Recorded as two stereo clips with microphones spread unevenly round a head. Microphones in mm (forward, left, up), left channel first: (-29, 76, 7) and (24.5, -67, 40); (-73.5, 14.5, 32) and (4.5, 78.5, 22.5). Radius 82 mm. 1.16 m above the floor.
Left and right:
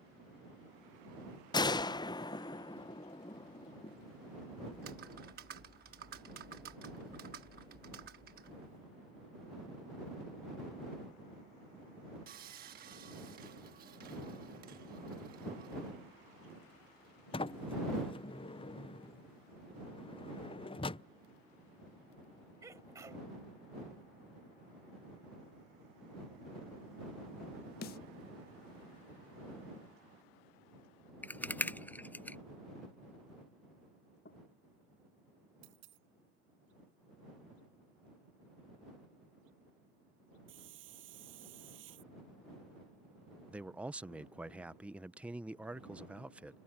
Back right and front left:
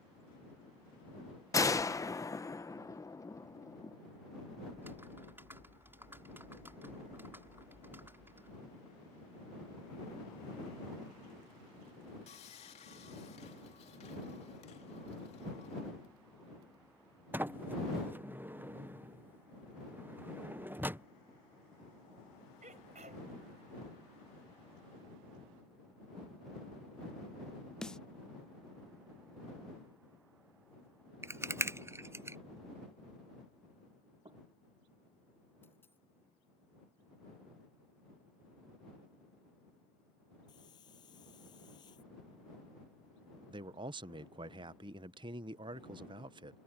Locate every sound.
1.5 s a gunshot: 160° left
4.7 s typing on a keyboard: 40° right
12.3 s sawing: 105° right
17.3 s a sliding door: 100° left
22.6 s a sneeze: straight ahead
27.8 s a snare drum: 135° left
31.2 s a rattle: 65° left
34.2 s knocking: 80° left
35.6 s a dropped coin: 65° right
40.5 s a hiss: 75° right
43.5 s a man speaking: 20° left